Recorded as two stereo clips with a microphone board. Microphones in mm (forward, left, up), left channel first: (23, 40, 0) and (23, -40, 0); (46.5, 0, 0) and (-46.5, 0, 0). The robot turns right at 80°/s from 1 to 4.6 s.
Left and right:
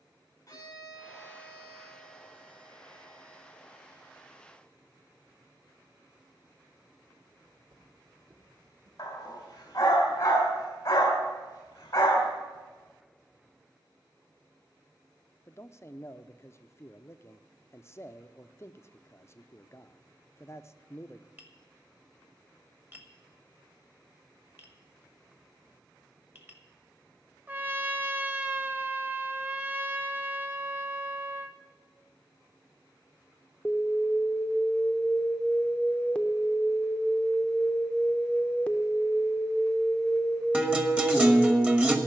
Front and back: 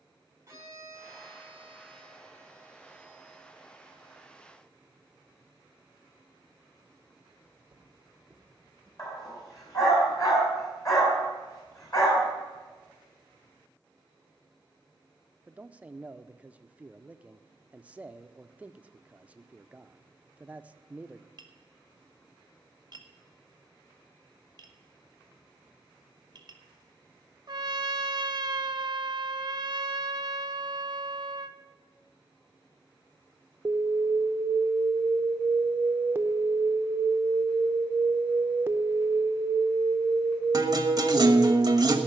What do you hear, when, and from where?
0.5 s a violin: 125° left, 7 m; by 4.2 s 20° left, 7 m
7.3 s footsteps: 110° right, 4 m; by 8.9 s 90° right, 3.5 m
9.0 s a dog barking: 45° left, 3.5 m
15.5 s a man speaking: 115° left, 0.6 m
21.4 s tapping: 145° right, 1.4 m
27.5 s a trumpet: 155° right, 0.8 m
33.6 s an alarm: 155° left, 0.7 m
40.5 s a guitar: 155° right, 1.2 m